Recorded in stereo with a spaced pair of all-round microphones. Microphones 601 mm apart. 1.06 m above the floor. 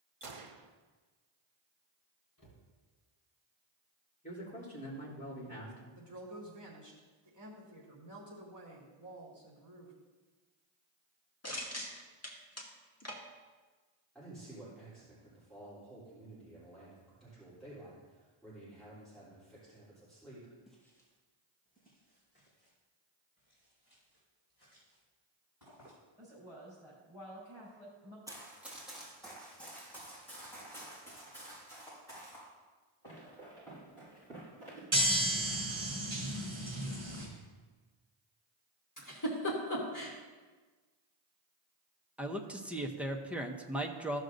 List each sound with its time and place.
0.2 s a gunshot: 60° right (ahead or behind), 0.8 m
2.4 s a cupboard door: 25° left (ahead or behind), 2.5 m
4.2 s a man speaking: 10° left (ahead or behind), 3 m
6.0 s a woman speaking: 40° right (ahead or behind), 3.5 m
11.4 s crushing: 25° left (ahead or behind), 1.2 m
14.2 s a man speaking: centre (ahead or behind), 3 m
20.7 s footsteps: centre (ahead or behind), 1.6 m; by 26.0 s 25° left (ahead or behind), 8 m
26.2 s a woman speaking: 55° right (ahead or behind), 4 m
28.3 s running footsteps: 5° right (ahead or behind), 1.8 m; by 34.8 s 5° left (ahead or behind), 11.5 m
34.9 s a chime: 60° right (ahead or behind), 4.5 m
39.0 s a giggle: 30° left (ahead or behind), 1.8 m
42.2 s a man speaking: centre (ahead or behind), 0.7 m